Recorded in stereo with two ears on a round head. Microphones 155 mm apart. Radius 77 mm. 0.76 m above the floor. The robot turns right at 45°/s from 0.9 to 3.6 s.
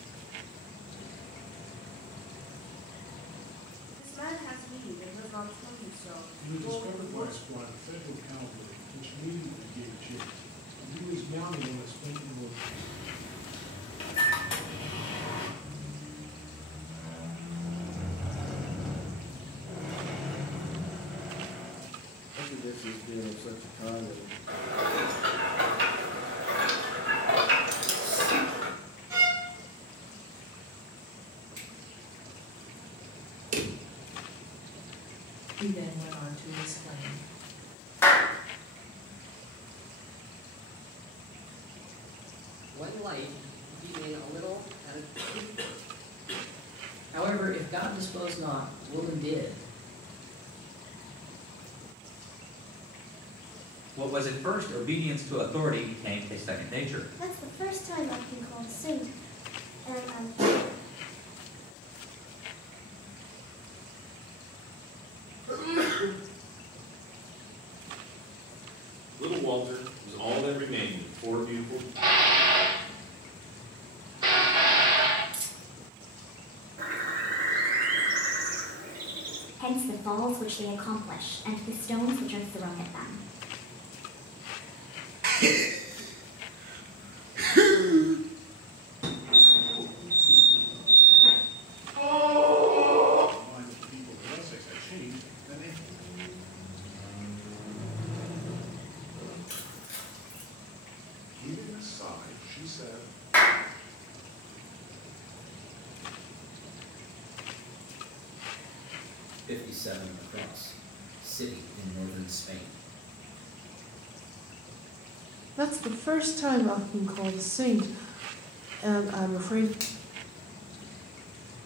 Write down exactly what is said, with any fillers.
This man has leave and does not tell you so. You were discovered by a squad of federal cavalry, which immediately gave chase. He was mounted on a splendid horse. I think this has been at such a time that he then went on to explain. One light, even a little at a However, if God disposed not, William did. What was at first obedience to authority became a second nature. That's the first time I've been called a saint. And I'm Little Walter was all that remained of four beautiful hence the falls which they accomplish, and the stones which are thrown at them. fifty-seven across, city in northern Spain. That's the first time I've been called a saint, and I'm afraid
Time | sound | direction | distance
4.0 | a woman speaking | 25° left (ahead or behind) | 1.0 m
6.4 | a man speaking | 50° right (ahead or behind) | 1.2 m
12.6 | a microwave | 30° left (ahead or behind) | 1.1 m
15.6 | a squeak | centre (ahead or behind) | 0.7 m
22.4 | a man speaking | 35° left (ahead or behind) | 0.6 m
24.5 | dishes clattering | 65° right (ahead or behind) | 2 m
27.7 | tape being pulled | 25° right (ahead or behind) | 1.0 m
29.1 | a violin | 15° right (ahead or behind) | 0.9 m
31.6 | a finger snap | 25° right (ahead or behind) | 2 m
33.5 | a drawer | 45° right (ahead or behind) | 0.6 m
35.6 | a woman speaking | 25° left (ahead or behind) | 2.5 m
38.0 | a clap | 15° left (ahead or behind) | 1.1 m
42.7 | a man speaking | 20° right (ahead or behind) | 1.8 m
45.1 | a cough | 10° left (ahead or behind) | 1.4 m
47.1 | a man speaking | 40° right (ahead or behind) | 1.7 m
54.0 | a man speaking | 15° right (ahead or behind) | 1.7 m
57.2 | a woman speaking | 15° left (ahead or behind) | 1.2 m
60.4 | a whoosh | 40° right (ahead or behind) | 1.3 m
65.5 | a sneeze | 45° right (ahead or behind) | 1.8 m
69.2 | a man speaking | 40° right (ahead or behind) | 2 m
72.0 | dishes clattering | 25° right (ahead or behind) | 1.0 m
75.3 | a dropped coin | 30° right (ahead or behind) | 1.0 m
76.8 | a bird | 55° right (ahead or behind) | 0.9 m
79.6 | a woman speaking | 10° left (ahead or behind) | 0.8 m
85.2 | a gasp | 55° right (ahead or behind) | 0.6 m
89.0 | a fire alarm | 20° right (ahead or behind) | 1.8 m
92.0 | a scream | 40° right (ahead or behind) | 0.6 m
93.4 | a man speaking | 20° right (ahead or behind) | 1.4 m
95.8 | a squeak | 10° left (ahead or behind) | 1.2 m
99.5 | crushing | 40° left (ahead or behind) | 1.6 m
101.3 | a man speaking | 25° right (ahead or behind) | 2 m
103.3 | a clap | 10° left (ahead or behind) | 1.1 m
109.5 | a man speaking | 55° right (ahead or behind) | 1.0 m
115.6 | a woman speaking | 15° right (ahead or behind) | 0.6 m
119.8 | a finger snap | 20° left (ahead or behind) | 0.9 m